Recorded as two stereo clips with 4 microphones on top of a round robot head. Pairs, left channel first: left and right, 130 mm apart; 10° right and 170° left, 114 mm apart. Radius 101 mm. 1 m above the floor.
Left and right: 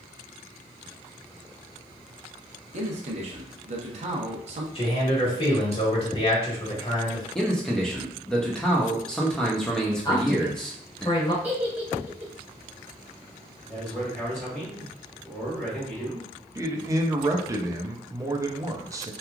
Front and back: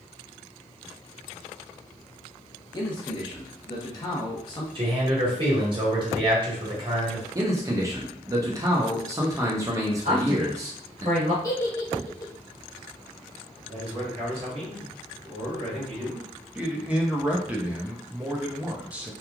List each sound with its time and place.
2.7 s a man speaking: 60° right, 0.7 m
4.8 s a man speaking: 130° left, 1.5 m
7.3 s a man speaking: 170° left, 0.6 m
10.1 s a woman speaking: 145° left, 1.3 m
11.4 s a giggle: 25° right, 0.8 m
13.7 s a man speaking: straight behind, 1.4 m
16.6 s a man speaking: 125° right, 0.6 m